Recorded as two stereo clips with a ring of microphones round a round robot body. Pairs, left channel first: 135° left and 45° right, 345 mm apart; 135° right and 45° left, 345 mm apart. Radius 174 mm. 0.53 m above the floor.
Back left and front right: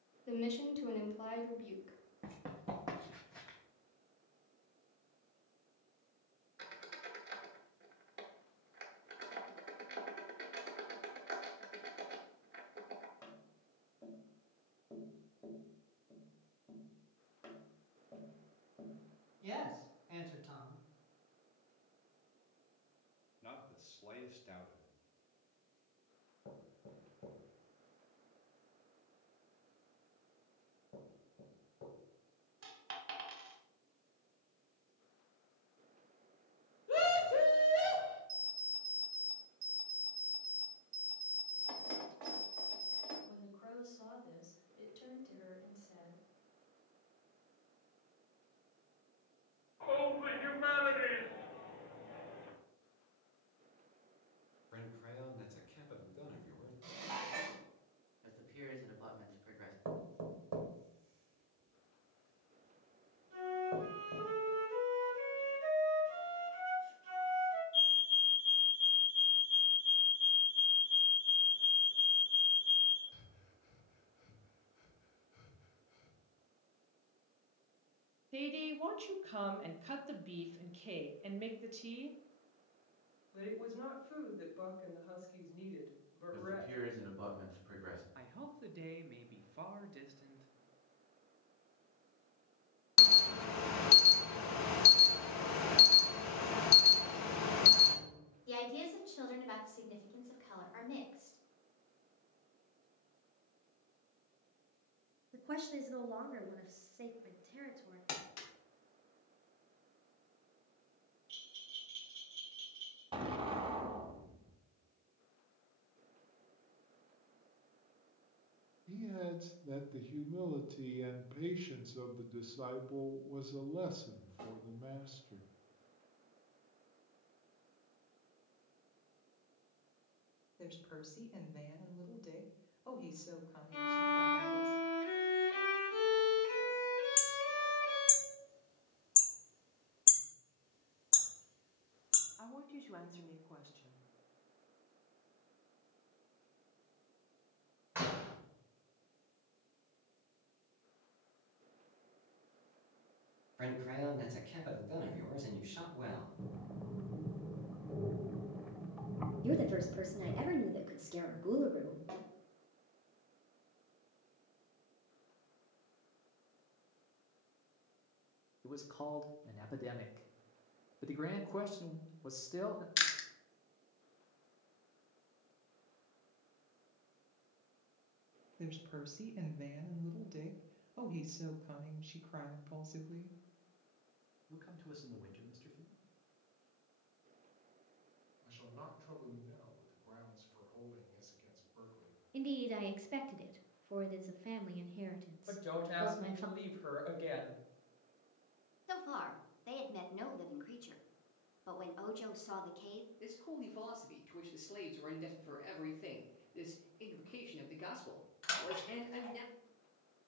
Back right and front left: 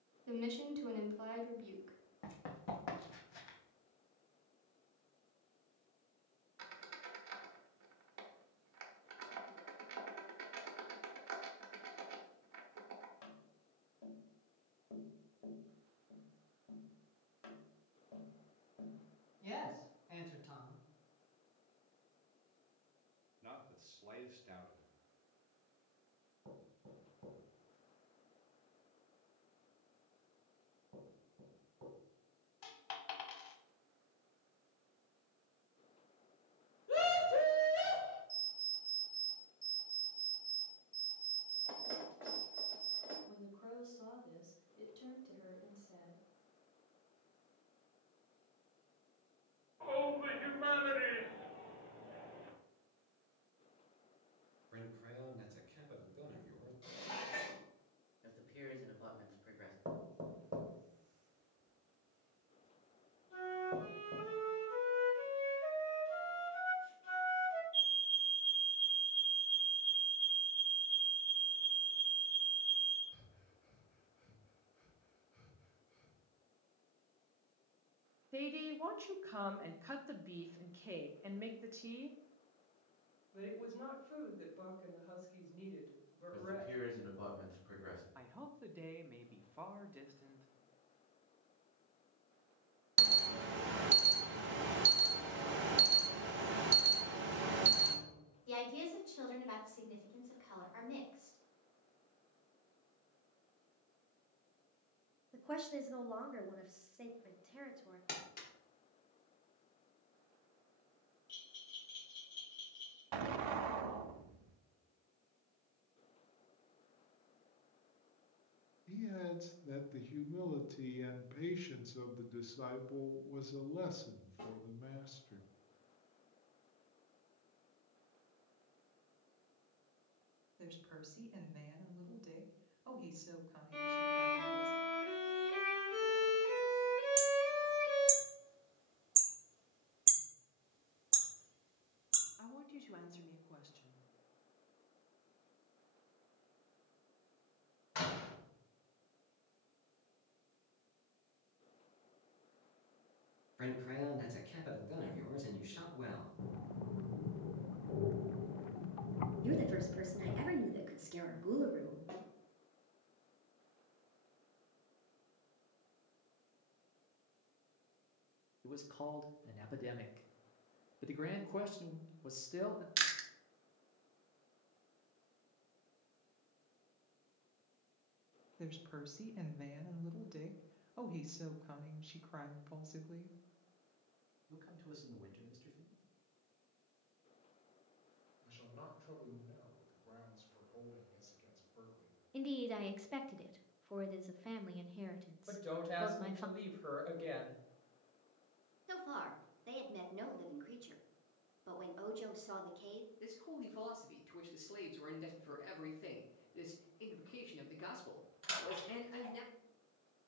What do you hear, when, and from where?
0.3 s a woman speaking: 70° left, 1.5 m
2.2 s running footsteps: 110° right, 1.9 m; by 3.6 s 145° right, 1.4 m
6.6 s a squeak: 10° left, 0.9 m
13.2 s tapping: 140° right, 1.7 m
19.4 s a man speaking: 50° right, 3.5 m
23.4 s a man speaking: 85° left, 1.3 m
26.4 s knocking: 90° left, 1.9 m
32.6 s a dropped coin: 100° right, 1.0 m
36.9 s a scream: 175° left, 2 m
38.3 s an alarm clock: 40° right, 1.4 m
43.3 s a woman speaking: 120° left, 3.5 m
49.8 s a shout: 130° left, 2.5 m
54.7 s a man speaking: 105° left, 2.5 m
56.8 s dishes clattering: 60° right, 2 m
58.2 s a man speaking: 80° right, 2.5 m
59.9 s knocking: 20° right, 1.3 m
63.3 s a flute: 65° right, 4 m
67.7 s a fire alarm: 115° left, 3.5 m
73.1 s breathing: 140° left, 0.9 m
78.3 s a woman speaking: 25° right, 0.7 m
83.3 s a woman speaking: 155° left, 2.5 m
86.3 s a man speaking: 95° right, 3.5 m
88.2 s a man speaking: 35° right, 0.7 m
93.0 s an alarm: 100° left, 0.9 m
98.5 s a woman speaking: 175° right, 2 m
105.3 s a woman speaking: 40° right, 1.0 m
108.1 s crumpling: 165° left, 1.4 m
111.3 s a bell: 90° right, 4 m
113.1 s an explosion: 30° left, 0.6 m
118.9 s a man speaking: 110° right, 0.8 m
124.4 s a snare drum: 70° right, 3.5 m
130.6 s a woman speaking: 65° left, 1.4 m
133.7 s a violin: 135° left, 1.9 m
137.2 s hammering: 85° left, 1.2 m
142.4 s a woman speaking: 150° right, 0.9 m
147.9 s a door slam: 130° right, 1.6 m
153.6 s a man speaking: 75° right, 3.5 m
156.4 s breathing: 135° right, 0.5 m
159.4 s a woman speaking: 20° left, 1.0 m
162.1 s a snare drum: 35° right, 1.7 m
168.6 s a man speaking: 160° right, 0.7 m
173.0 s chewing: 90° left, 0.8 m
178.6 s a woman speaking: 40° right, 0.7 m
184.5 s a man speaking: 45° left, 1.2 m
188.4 s a man speaking: 65° right, 2.5 m
192.3 s a woman speaking: 45° right, 0.7 m
195.5 s a woman speaking: 135° left, 1.9 m
198.9 s a woman speaking: 95° left, 1.1 m
203.2 s a man speaking: 170° right, 0.9 m
208.4 s a splash: 120° left, 3.5 m